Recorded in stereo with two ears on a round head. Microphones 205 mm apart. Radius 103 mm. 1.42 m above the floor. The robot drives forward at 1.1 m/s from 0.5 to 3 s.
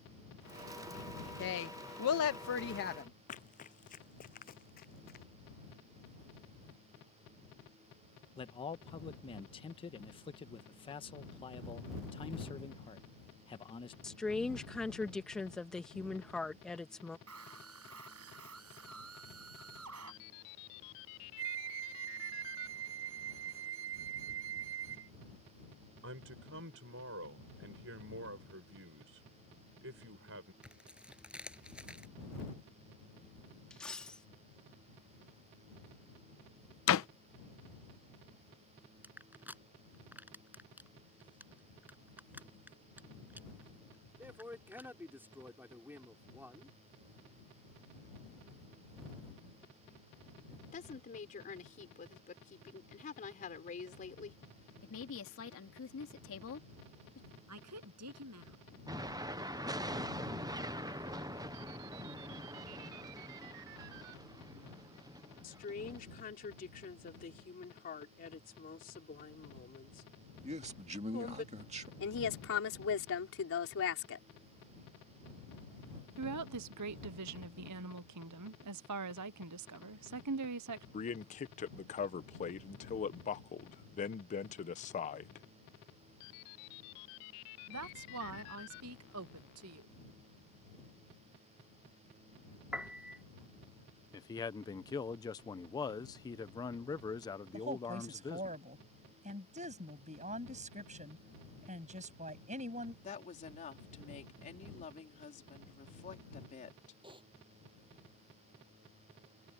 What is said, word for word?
Hey, we'll let Ferdy have him. Let all public men tempted and afflicted with a facile, pliable, time-serving heart have honest... Strange contradictions of the human heart at its most... I'm to come tomorrow and hear more of her views, if you haven't... Therefore, it cannot be destroyed by the whim of one. Doesn't the Major earn a heap with his bookkeeping, and haven't I had a raise lately? It may be a slight uncouthness at table. I couldn't dig him out. Strange contradictions of the human heart at its most sublime moments. Yes, Jiminy, I got you. And he has promised wisdom to those who ask it. Throughout this great division of the animal kingdom, as far as I can discover, secondary sect... Brian kicked at the cover plate until it buckled, then bent it aside. That's why I speak open to you. If he hadn't been killed just when he was, he'd have run rivers out of the, the old arms of Visma. Horrible. And dismal beyond description, and just why anyone... That was enough to make any loving husband reflect a bit.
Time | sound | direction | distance
1.4 | a woman speaking | 50° left (ahead or behind) | ?
3.3 | running footsteps | 35° left (ahead or behind) | ?
8.4 | a man speaking | 25° left (ahead or behind) | ?
14.0 | a woman speaking | 5° left (ahead or behind) | ?
17.3 | a scream | 70° right (ahead or behind) | ?
21.4 | a flute | 55° right (ahead or behind) | ?
26.0 | a man speaking | 60° right (ahead or behind) | ?
30.6 | tearing paper | 5° right (ahead or behind) | ?
33.7 | a dropped coin | 5° left (ahead or behind) | ?
36.9 | a door slam | 60° left (ahead or behind) | ?
39.0 | crushing | 10° right (ahead or behind) | ?
44.2 | a man speaking | 10° right (ahead or behind) | ?
50.7 | a woman speaking | 35° left (ahead or behind) | ?
54.8 | a woman speaking | 65° left (ahead or behind) | ?
57.5 | a woman speaking | 75° right (ahead or behind) | ?
58.9 | an explosion | 15° right (ahead or behind) | ?
65.4 | a woman speaking | 35° left (ahead or behind) | ?
70.4 | a man speaking | 30° right (ahead or behind) | ?
72.0 | a woman speaking | 65° left (ahead or behind) | ?
76.2 | a woman speaking | 80° right | ?
80.9 | a man speaking | 35° left (ahead or behind) | ?
87.7 | a woman speaking | 75° right (ahead or behind) | ?
92.7 | a piano | 5° right (ahead or behind) | ?
94.1 | a man speaking | 15° left (ahead or behind) | ?
97.5 | a woman speaking | 30° right (ahead or behind) | ?
103.0 | a woman speaking | 35° left (ahead or behind) | ?
107.0 | typing on a keyboard | 20° right (ahead or behind) | ?